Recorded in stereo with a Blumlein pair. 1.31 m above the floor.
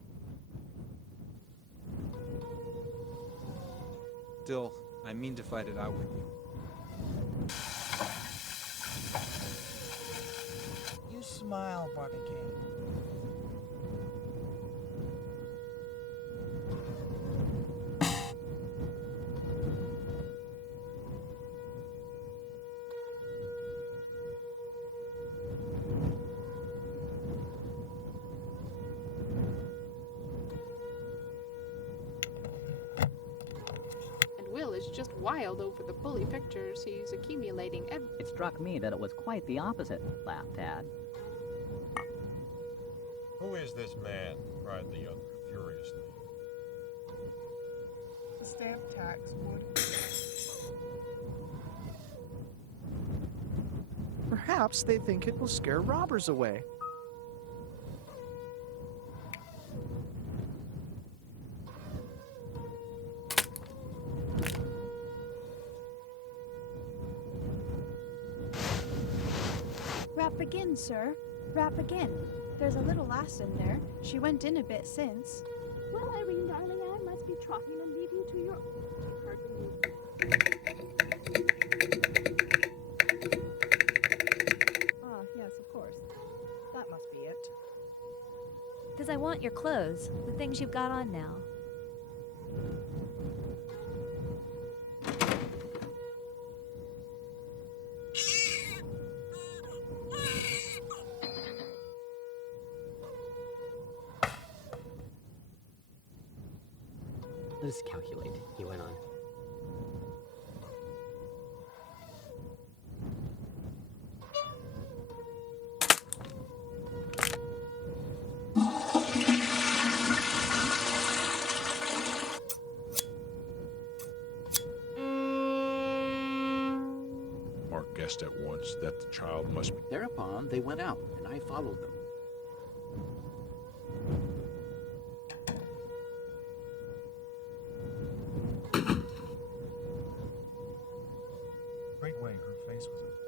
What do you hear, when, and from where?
4.5 s a man speaking: 5° right
7.5 s frying: 30° left
11.1 s a woman speaking: 20° left
18.0 s a snare drum: 20° left
32.2 s a drawer: 60° left
34.4 s a woman speaking: 25° left
38.2 s a man speaking: 25° left
42.0 s a clink: 25° left
43.4 s a man speaking: 25° left
48.4 s a woman speaking: 65° left
49.8 s breaking glass: 50° left
54.3 s a man speaking: 50° right
56.8 s a piano: 25° left
59.3 s a finger snap: 60° left
63.3 s crushing: 10° left
68.5 s footsteps: 25° left
70.2 s a woman speaking: 55° left
75.9 s a woman speaking: 50° left
79.8 s typing on a keyboard: 30° left
85.0 s a woman speaking: 60° left
89.0 s a woman speaking: 25° left
95.0 s a rattle: 40° left
98.1 s a baby crying: 55° left
101.2 s a bell: 55° left
104.2 s a door slam: 20° left
107.6 s a man speaking: 15° left
114.3 s a violin: 60° left
115.8 s crushing: 20° left
118.5 s a toilet flushing: 15° left
122.5 s scissors: straight ahead
125.0 s a violin: straight ahead
127.7 s a man speaking: 30° left
129.9 s a man speaking: 20° left
135.3 s a door slam: 65° left
138.7 s a thud: 25° left
142.0 s a man speaking: 50° left